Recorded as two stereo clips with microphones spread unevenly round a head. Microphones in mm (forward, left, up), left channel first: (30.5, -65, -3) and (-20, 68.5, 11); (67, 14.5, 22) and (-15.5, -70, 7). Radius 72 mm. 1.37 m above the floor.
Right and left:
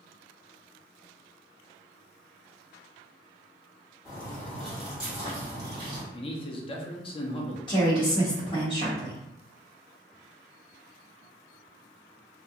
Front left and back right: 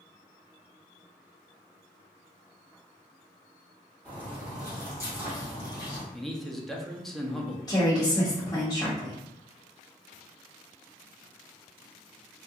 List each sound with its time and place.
4.0 s footsteps: 5° right, 1.6 m; by 6.0 s 80° left, 1.8 m
6.1 s a man speaking: 50° right, 0.5 m
7.7 s a woman speaking: 10° right, 1.1 m